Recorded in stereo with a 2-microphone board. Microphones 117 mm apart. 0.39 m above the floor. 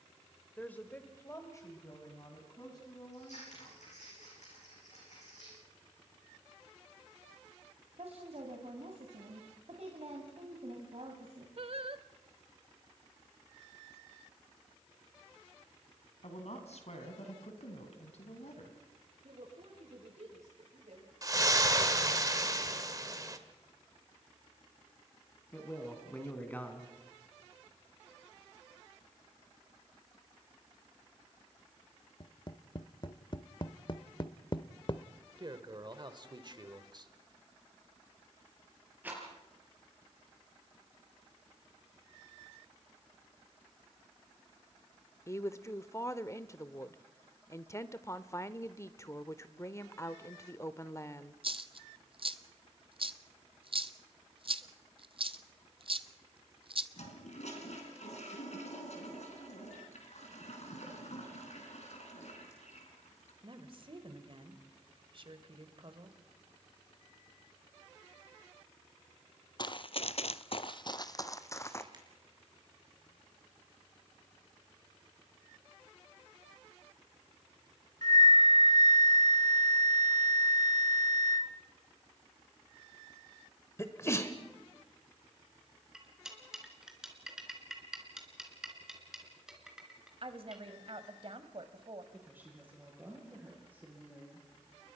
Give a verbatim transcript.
There's a big plum tree growing on it close to the lighthouse. Questions are therefore necessary, but they demand infinite delicacy. I will not swear that I put the note into the letter. You will force me to do business with you. It will, when you are gone. Dear girl, how sweet she looks. He withdrew farther into the wood, intent upon finding a detour which would bring him out into the open land. Never see them again, she repeated, puzzled. I was never even out of Downport before. Because she has it all done for her, sitting there,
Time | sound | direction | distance
0.6 | a woman speaking | 10° left (ahead or behind) | 1.5 m
3.1 | scissors | 80° left | 10 m
8.0 | a woman speaking | 65° right (ahead or behind) | 2.5 m
11.6 | singing | 55° right (ahead or behind) | 0.8 m
16.2 | a woman speaking | 65° left (ahead or behind) | 3.5 m
19.2 | a woman speaking | 75° right (ahead or behind) | 9.5 m
21.2 | a splash | 30° right (ahead or behind) | 1.6 m
25.5 | a man speaking | 15° left (ahead or behind) | 3 m
32.2 | tapping | 40° left (ahead or behind) | 0.7 m
35.4 | a man speaking | 40° right (ahead or behind) | 1.7 m
39.0 | a rattle | 15° right (ahead or behind) | 6 m
45.3 | a woman speaking | 25° left (ahead or behind) | 0.8 m
51.4 | a dropped coin | 50° right (ahead or behind) | 0.8 m
57.0 | a toilet flushing | 70° left (ahead or behind) | 4 m
63.4 | a woman speaking | 50° right (ahead or behind) | 2 m
69.6 | running footsteps | 40° left (ahead or behind) | 0.8 m
71.9 | a finger snap | 40° right (ahead or behind) | 4.5 m
78.0 | a flute | 80° right | 1.0 m
83.8 | a sneeze | 25° left (ahead or behind) | 1.3 m
85.9 | cutlery clinking | 5° right (ahead or behind) | 3.5 m
90.2 | a woman speaking | 50° right (ahead or behind) | 1.9 m
92.1 | a woman speaking | 15° right (ahead or behind) | 9 m